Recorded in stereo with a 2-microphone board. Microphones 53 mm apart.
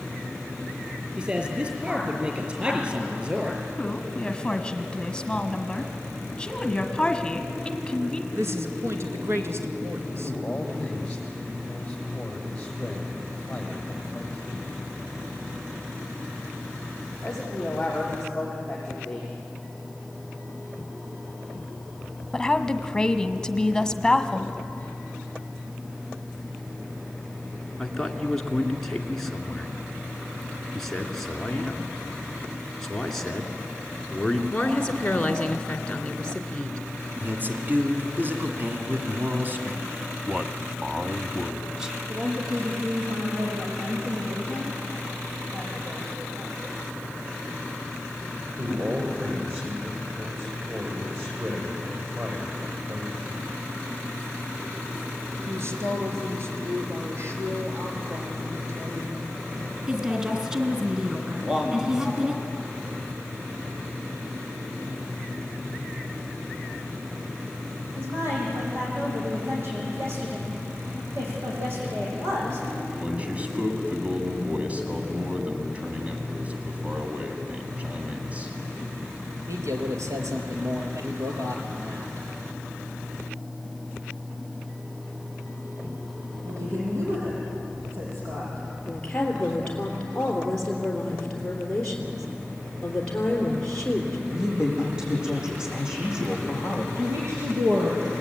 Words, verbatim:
He says this park would make a tidy summer resort. Who, we are fortunately a small number, you and your party inconvenient. This is a point of the greatest importance. Of all things, support and spread fight. Presently, however, he spoke effectively. But how degrading to be thus baffled. I thought you was going to take me somewhere. He said, so I am. So I said, where you? War has a paralyzing effect on the recipient. And it subdued physical pain with moral strength. What fine words. In all things, he supported, spread, and fight. He startled things through by a shrill outcry from the cabin. His digestion was mediocre, wow. And he had been... Yesterday. If of yesterday it was. When she spoke, the golden voice held more than returning echoes of the faraway faint chimings. Nitya would have said something more, but he broke off. Leaving you, said Scott. And Caterpillar talked all the rest of her life to her relations, of the time when she... You've been up to the judges as usual for her. He reached the door.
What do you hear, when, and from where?
1.2 s a man speaking: 25° right (ahead or behind), 5 m
3.8 s a woman speaking: 15° left (ahead or behind), 1.5 m
8.3 s a woman speaking: 60° right (ahead or behind), 2.5 m
10.2 s a man speaking: 20° left (ahead or behind), 6.5 m
17.2 s a woman speaking: centre (ahead or behind), 8 m
22.3 s a woman speaking: 15° left (ahead or behind), 1.1 m
27.8 s a man speaking: 10° left (ahead or behind), 2.5 m
34.5 s a woman speaking: 20° left (ahead or behind), 2.5 m
37.1 s a man speaking: 40° right (ahead or behind), 2 m
40.2 s a man speaking: 15° right (ahead or behind), 1.4 m
42.1 s a woman speaking: 75° right (ahead or behind), 6.5 m
48.6 s a man speaking: 45° right (ahead or behind), 8.5 m
55.5 s a man speaking: 60° right (ahead or behind), 3 m
59.9 s a woman speaking: 20° right (ahead or behind), 3 m
61.4 s a man speaking: 10° right (ahead or behind), 6 m
68.0 s a woman speaking: 45° right (ahead or behind), 9.5 m
72.9 s a man speaking: 25° right (ahead or behind), 1.8 m
79.5 s a man speaking: 75° right (ahead or behind), 3.5 m
86.4 s a woman speaking: 80° right, 7.5 m
88.8 s a woman speaking: 15° left (ahead or behind), 3.5 m
94.3 s a woman speaking: 15° right (ahead or behind), 8 m
97.0 s a woman speaking: 65° right (ahead or behind), 5 m